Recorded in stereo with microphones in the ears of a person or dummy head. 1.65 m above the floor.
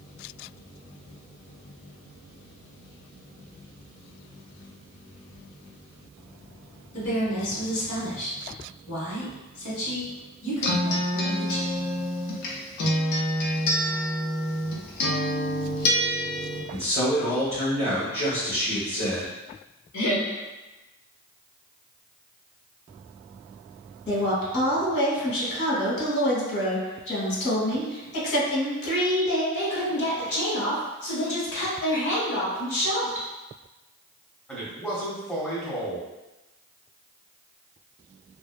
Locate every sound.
6.9 s a woman speaking: 75° left (ahead or behind), 1.5 m
10.6 s a guitar: 60° left (ahead or behind), 0.5 m
16.7 s a man speaking: 50° left (ahead or behind), 1.0 m
19.9 s laughter: 80° left, 0.6 m
24.1 s a woman speaking: 65° left (ahead or behind), 1.2 m
29.5 s a woman speaking: 65° left (ahead or behind), 1.3 m
34.5 s a man speaking: centre (ahead or behind), 0.9 m